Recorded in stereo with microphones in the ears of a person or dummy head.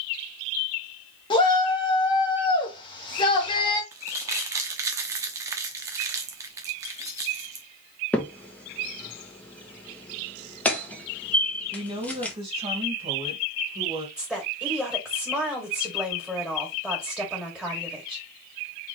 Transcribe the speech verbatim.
We know that this charming poet, who was... It's that idiotic smile that's to blame for it all, thought Stepan Arkadyevitch.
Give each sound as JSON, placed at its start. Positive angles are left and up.
{"t": 1.3, "sound": "a shout", "side_deg": 25, "distance_m": 1.3}
{"t": 3.9, "sound": "crumpling", "side_deg": -20, "distance_m": 0.7}
{"t": 8.1, "sound": "a crack", "side_deg": 5, "distance_m": 1.0}
{"t": 11.7, "sound": "a woman speaking", "side_deg": -25, "distance_m": 2.0}
{"t": 14.2, "sound": "a woman speaking", "side_deg": -5, "distance_m": 2.5}